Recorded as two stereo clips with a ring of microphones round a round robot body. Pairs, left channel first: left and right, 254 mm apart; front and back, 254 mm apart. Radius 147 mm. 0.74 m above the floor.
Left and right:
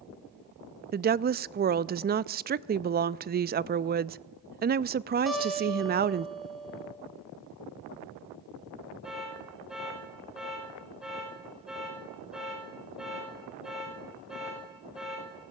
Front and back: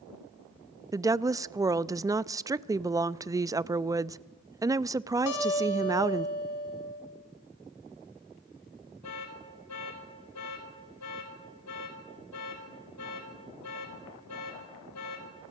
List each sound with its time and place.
0.9 s a woman speaking: 110° right, 0.5 m
5.3 s a guitar: straight ahead, 5 m
9.0 s an alarm: 5° right, 6.5 m